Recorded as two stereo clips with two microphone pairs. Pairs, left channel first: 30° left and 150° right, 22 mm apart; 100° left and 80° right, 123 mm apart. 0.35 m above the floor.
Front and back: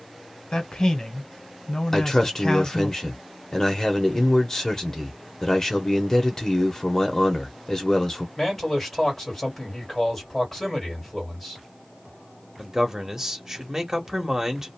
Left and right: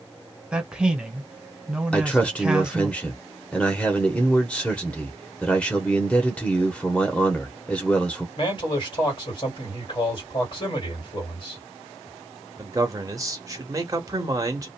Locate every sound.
0.5 s a man speaking: straight ahead, 1.0 m
1.9 s a man speaking: 35° left, 0.9 m
8.4 s a man speaking: 105° left, 1.8 m
12.6 s a man speaking: 110° right, 1.0 m